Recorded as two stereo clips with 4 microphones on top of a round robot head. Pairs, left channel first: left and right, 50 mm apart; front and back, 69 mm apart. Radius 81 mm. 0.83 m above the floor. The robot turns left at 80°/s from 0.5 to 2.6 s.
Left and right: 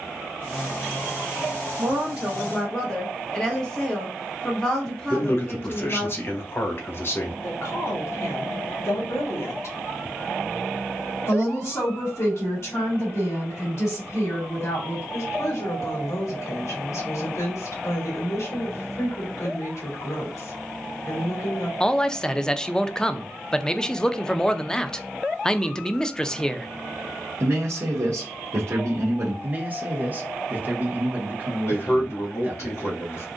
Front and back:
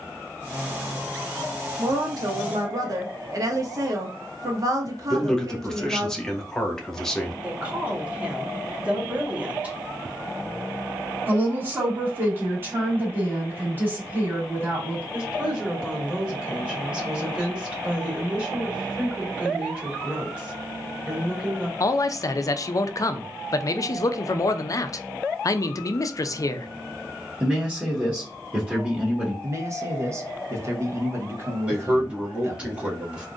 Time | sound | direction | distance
1.8 | a woman speaking | 130° right | 1.3 m
5.1 | a man speaking | 80° left | 1.1 m
7.4 | a woman speaking | 115° left | 1.4 m
11.3 | a woman speaking | 125° left | 2 m
15.1 | a woman speaking | 105° left | 1.9 m
21.8 | a man speaking | 15° left | 0.5 m
27.4 | a man speaking | 110° right | 1.4 m
29.4 | a man speaking | 140° right | 1.1 m
31.7 | a man speaking | 110° left | 1.8 m